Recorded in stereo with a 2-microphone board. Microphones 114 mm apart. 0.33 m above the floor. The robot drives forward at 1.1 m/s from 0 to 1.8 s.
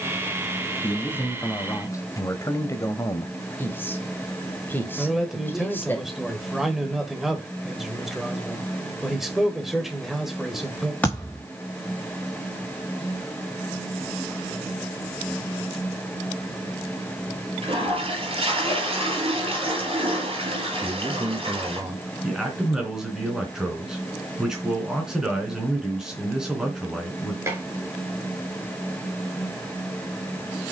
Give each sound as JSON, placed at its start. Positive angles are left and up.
{"t": 0.8, "sound": "a man speaking", "side_deg": 15, "distance_m": 1.9}
{"t": 3.6, "sound": "a man speaking", "side_deg": 20, "distance_m": 1.4}
{"t": 5.0, "sound": "a man speaking", "side_deg": 0, "distance_m": 1.5}
{"t": 11.0, "sound": "a thud", "side_deg": 15, "distance_m": 3.5}
{"t": 17.6, "sound": "a toilet flushing", "side_deg": -50, "distance_m": 3.5}
{"t": 20.8, "sound": "a man speaking", "side_deg": -25, "distance_m": 0.9}
{"t": 22.2, "sound": "a man speaking", "side_deg": -5, "distance_m": 3.5}
{"t": 27.5, "sound": "dishes clattering", "side_deg": -25, "distance_m": 3.0}